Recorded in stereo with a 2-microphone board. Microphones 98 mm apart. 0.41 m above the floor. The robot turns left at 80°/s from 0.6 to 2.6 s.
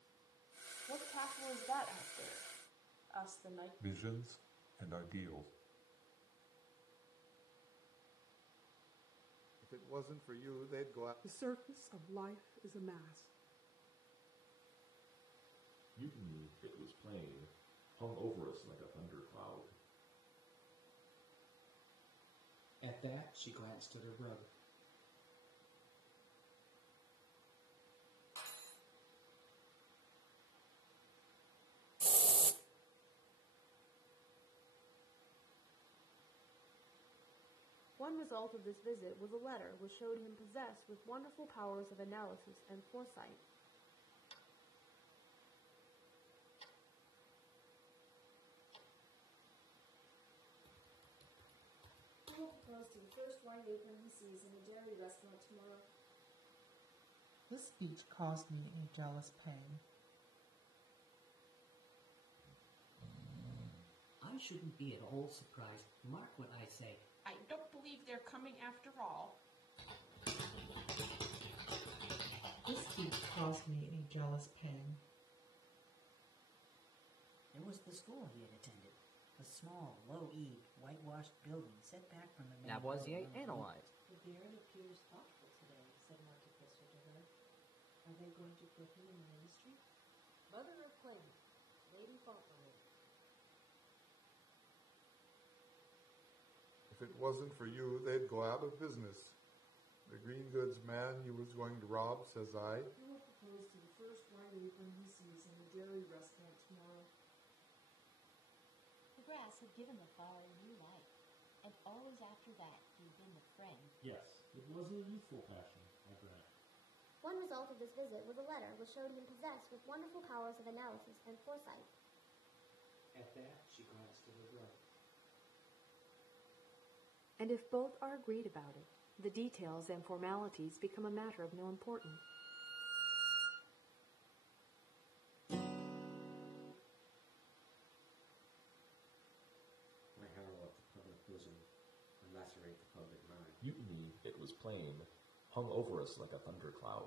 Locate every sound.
0.9 s a woman speaking: 65° left (ahead or behind), 2.5 m; by 3.7 s 40° right (ahead or behind), 2.5 m
3.8 s a man speaking: 30° right (ahead or behind), 1.8 m
9.6 s a man speaking: 30° right (ahead or behind), 0.8 m
11.2 s a woman speaking: 20° right (ahead or behind), 0.9 m
16.0 s a man speaking: 25° right (ahead or behind), 5 m
22.8 s a man speaking: 65° left (ahead or behind), 4.5 m
28.4 s cutlery clinking: 30° left (ahead or behind), 7 m
32.0 s a hiss: 60° right (ahead or behind), 1.0 m
38.0 s a woman speaking: 25° left (ahead or behind), 0.9 m
44.3 s tapping: 65° left (ahead or behind), 3 m
50.6 s typing on a keyboard: 70° right (ahead or behind), 5.5 m
52.3 s a woman speaking: 50° right (ahead or behind), 7 m
57.5 s a woman speaking: 45° right (ahead or behind), 1.8 m
62.4 s snoring: 55° right (ahead or behind), 3 m
64.2 s a man speaking: 60° left (ahead or behind), 4.5 m
67.2 s a woman speaking: 5° right (ahead or behind), 3 m
69.8 s typing on a keyboard: 45° left (ahead or behind), 6 m
72.7 s a woman speaking: 80° left, 4 m
77.5 s a man speaking: 5° right (ahead or behind), 2.5 m
82.7 s a man speaking: 15° left (ahead or behind), 0.9 m
84.1 s a woman speaking: 5° right (ahead or behind), 9 m
90.5 s a woman speaking: 45° right (ahead or behind), 1.9 m
96.9 s a man speaking: 20° right (ahead or behind), 1.5 m
103.0 s a woman speaking: 25° right (ahead or behind), 6 m
109.2 s a woman speaking: 70° left (ahead or behind), 2 m
114.0 s a man speaking: 80° right, 4 m
117.2 s a woman speaking: 35° right (ahead or behind), 1.6 m
123.1 s a man speaking: 10° right (ahead or behind), 9 m
127.4 s a woman speaking: 20° right (ahead or behind), 0.8 m
132.0 s a violin: 40° right (ahead or behind), 4 m
135.5 s a guitar: 20° left (ahead or behind), 3.5 m
140.2 s a man speaking: 5° right (ahead or behind), 7 m
143.6 s a man speaking: 50° right (ahead or behind), 1.9 m